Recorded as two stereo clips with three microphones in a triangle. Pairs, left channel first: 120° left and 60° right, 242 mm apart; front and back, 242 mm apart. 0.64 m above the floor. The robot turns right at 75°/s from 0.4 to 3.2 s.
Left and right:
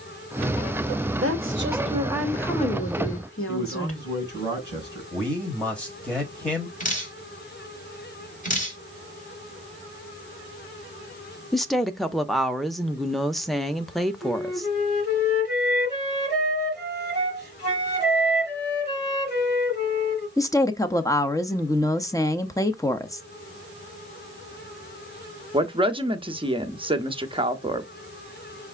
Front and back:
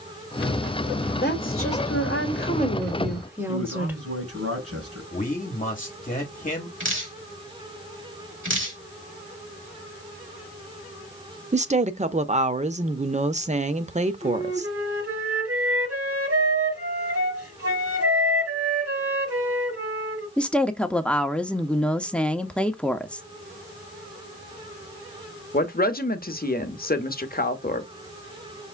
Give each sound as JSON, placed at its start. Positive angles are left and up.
{"t": 1.2, "sound": "a woman speaking", "azimuth_deg": -55, "distance_m": 1.5}
{"t": 3.5, "sound": "a man speaking", "azimuth_deg": 165, "distance_m": 4.0}
{"t": 5.1, "sound": "a man speaking", "azimuth_deg": 35, "distance_m": 1.2}
{"t": 6.8, "sound": "dripping", "azimuth_deg": 170, "distance_m": 2.0}
{"t": 11.5, "sound": "a woman speaking", "azimuth_deg": -150, "distance_m": 0.5}
{"t": 14.2, "sound": "a flute", "azimuth_deg": 165, "distance_m": 4.5}
{"t": 20.4, "sound": "a woman speaking", "azimuth_deg": 75, "distance_m": 0.6}
{"t": 25.5, "sound": "a woman speaking", "azimuth_deg": -5, "distance_m": 0.7}